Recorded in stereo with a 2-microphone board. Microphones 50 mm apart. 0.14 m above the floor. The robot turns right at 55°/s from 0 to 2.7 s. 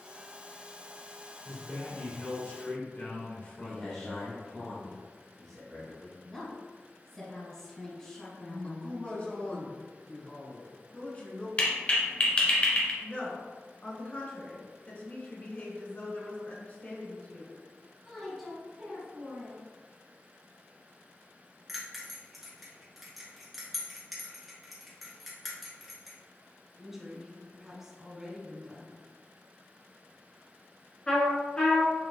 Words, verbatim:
His back he held straight down in front of his giant pond, he said regularly. No, said Alice, turning sharp round on him. Who was on? He hollered. Don't you know? No, on the contrary, that Dimitri behaved as though there was an understanding between them. I don't care for it. Injury perhaps already been done.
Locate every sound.
1.4 s a man speaking: 25° left, 1.9 m; by 4.7 s 95° left, 1.9 m
3.6 s a man speaking: 15° left (ahead or behind), 1.8 m
6.2 s a woman speaking: 15° left (ahead or behind), 1.1 m
8.4 s a man speaking: 30° left (ahead or behind), 1.2 m
11.6 s a clap: 30° left (ahead or behind), 1.1 m
13.0 s a woman speaking: 35° left (ahead or behind), 1.3 m
18.1 s a woman speaking: 5° left (ahead or behind), 1.7 m
21.7 s a bell: centre (ahead or behind), 1.5 m
26.8 s a woman speaking: 5° right (ahead or behind), 1.0 m
31.1 s a trumpet: 25° left (ahead or behind), 1.8 m